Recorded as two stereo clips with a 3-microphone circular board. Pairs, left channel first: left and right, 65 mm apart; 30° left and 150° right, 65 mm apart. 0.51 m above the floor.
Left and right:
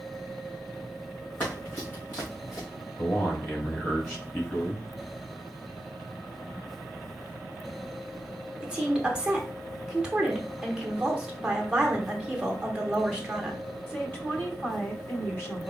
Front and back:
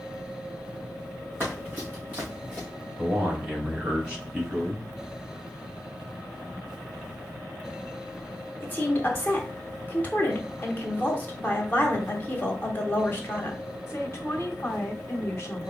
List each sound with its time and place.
1.4 s running footsteps: 150° left, 3 m; by 2.7 s 130° left, 3 m
3.0 s a man speaking: 140° left, 2 m
8.6 s a woman speaking: 20° right, 1.1 m
13.9 s a woman speaking: 50° left, 1.3 m